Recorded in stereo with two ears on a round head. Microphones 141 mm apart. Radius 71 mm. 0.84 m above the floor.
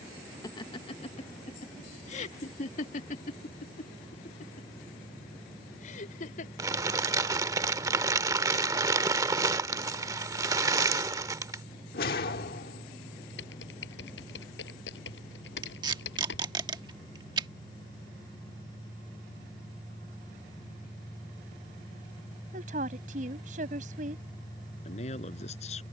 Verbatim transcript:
Who taught it to you, Sugar Sweet? The nail of this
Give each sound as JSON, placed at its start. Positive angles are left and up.
{"t": 0.4, "sound": "laughter", "side_deg": 25}
{"t": 6.6, "sound": "crumpling", "side_deg": -20}
{"t": 11.9, "sound": "a whoosh", "side_deg": 60}
{"t": 13.3, "sound": "typing on a keyboard", "side_deg": 85}
{"t": 15.6, "sound": "tape being pulled", "side_deg": -30}
{"t": 22.5, "sound": "a woman speaking", "side_deg": -50}
{"t": 24.9, "sound": "a man speaking", "side_deg": 40}